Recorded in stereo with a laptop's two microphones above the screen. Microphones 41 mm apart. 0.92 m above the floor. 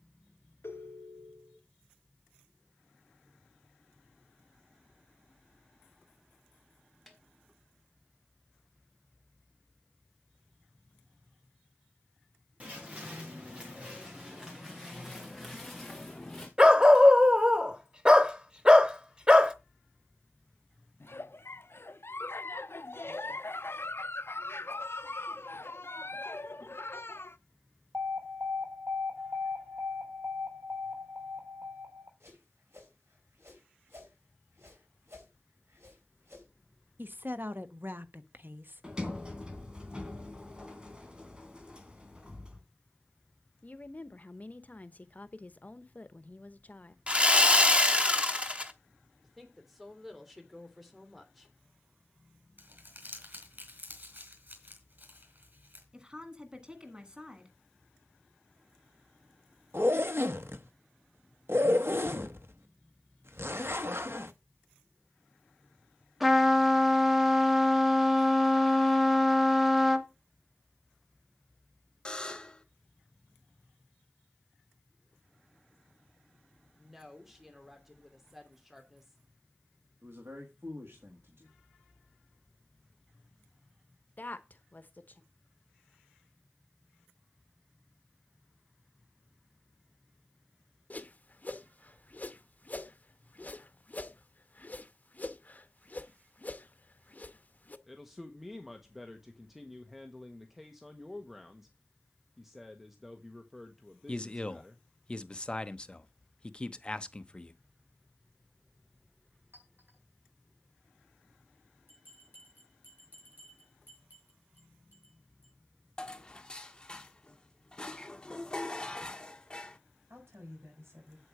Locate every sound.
0.6 s a ringtone: 75° left (ahead or behind), 2.5 m
7.1 s a snare drum: centre (ahead or behind), 3.5 m
12.6 s footsteps: 35° right (ahead or behind), 6.5 m; by 16.5 s 10° left (ahead or behind), 4.5 m
16.6 s a dog barking: 20° right (ahead or behind), 0.8 m
21.0 s a giggle: 70° left (ahead or behind), 0.5 m
27.9 s an alarm: 60° right (ahead or behind), 2.5 m
32.2 s a whoosh: 90° right, 5 m
37.0 s a woman speaking: 55° right (ahead or behind), 1.0 m
38.8 s a sliding door: 20° right (ahead or behind), 3 m
43.6 s a woman speaking: 40° left (ahead or behind), 0.8 m
47.1 s sawing: 25° right (ahead or behind), 0.8 m
49.2 s a woman speaking: 5° right (ahead or behind), 3.5 m
52.6 s crumpling: 50° right (ahead or behind), 3 m
55.9 s a woman speaking: 25° right (ahead or behind), 1.5 m
59.7 s a zipper: 70° right (ahead or behind), 0.8 m
66.2 s a trumpet: 5° right (ahead or behind), 1.5 m
72.0 s a buzzer: 20° left (ahead or behind), 0.9 m
76.8 s a woman speaking: 5° right (ahead or behind), 2.5 m
80.0 s a man speaking: 70° right (ahead or behind), 1.8 m
84.2 s a woman speaking: 45° left (ahead or behind), 1.1 m
90.9 s a whoosh: 40° left (ahead or behind), 0.6 m
97.9 s a man speaking: 5° right (ahead or behind), 1.3 m
104.1 s a man speaking: 25° left (ahead or behind), 1.0 m
109.5 s a clink: 60° right (ahead or behind), 4.5 m
111.9 s a bell: 45° right (ahead or behind), 7 m
116.0 s dishes clattering: 20° left (ahead or behind), 1.2 m
120.1 s a woman speaking: 75° right (ahead or behind), 6 m